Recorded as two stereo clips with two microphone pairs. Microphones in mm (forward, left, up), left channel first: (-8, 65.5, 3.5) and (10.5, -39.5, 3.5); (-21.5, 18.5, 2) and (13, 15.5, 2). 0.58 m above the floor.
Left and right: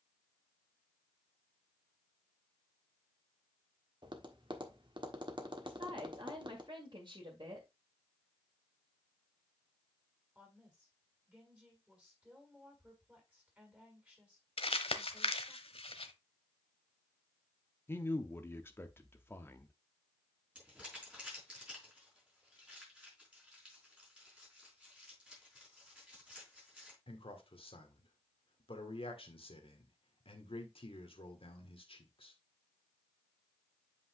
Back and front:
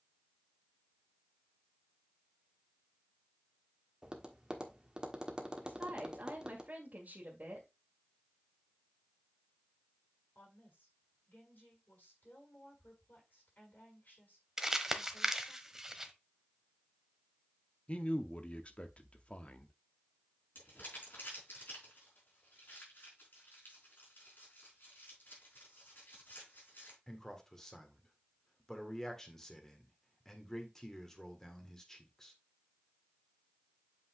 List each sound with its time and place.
4.0 s tapping: 60° right, 1.3 m
5.6 s a woman speaking: 40° right, 1.9 m
10.3 s a woman speaking: 155° right, 6 m
14.6 s crumpling: 75° left, 1.0 m
17.9 s a man speaking: 155° left, 0.7 m
20.6 s crumpling: 160° right, 4.5 m
27.1 s a man speaking: 100° left, 1.8 m